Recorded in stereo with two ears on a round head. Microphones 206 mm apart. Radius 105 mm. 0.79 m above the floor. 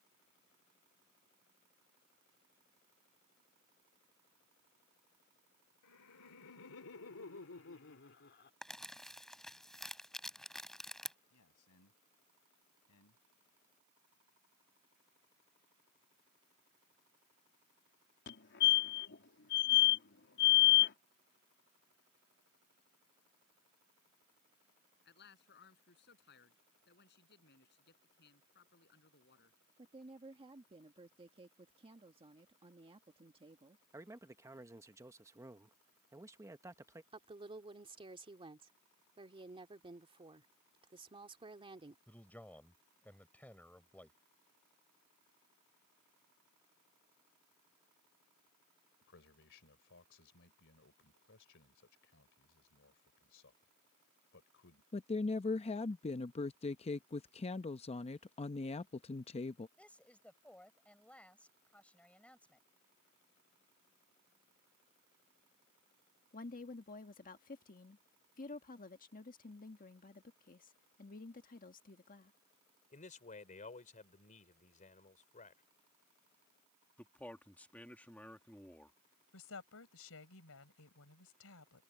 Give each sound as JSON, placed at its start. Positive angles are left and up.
{"t": 5.8, "sound": "laughter", "side_deg": 75}
{"t": 8.6, "sound": "crumpling", "side_deg": 0}
{"t": 11.3, "sound": "a man speaking", "side_deg": 70}
{"t": 18.3, "sound": "a fire alarm", "side_deg": 55}
{"t": 25.1, "sound": "a man speaking", "side_deg": 45}
{"t": 29.8, "sound": "a woman speaking", "side_deg": -25}
{"t": 33.9, "sound": "a man speaking", "side_deg": -15}
{"t": 37.1, "sound": "a woman speaking", "side_deg": -25}
{"t": 42.1, "sound": "a man speaking", "side_deg": 5}
{"t": 49.0, "sound": "a man speaking", "side_deg": 55}
{"t": 54.9, "sound": "a woman speaking", "side_deg": 25}
{"t": 59.8, "sound": "a woman speaking", "side_deg": 5}
{"t": 66.3, "sound": "a woman speaking", "side_deg": 40}
{"t": 72.9, "sound": "a man speaking", "side_deg": 35}
{"t": 77.0, "sound": "a man speaking", "side_deg": 5}
{"t": 79.3, "sound": "a woman speaking", "side_deg": 70}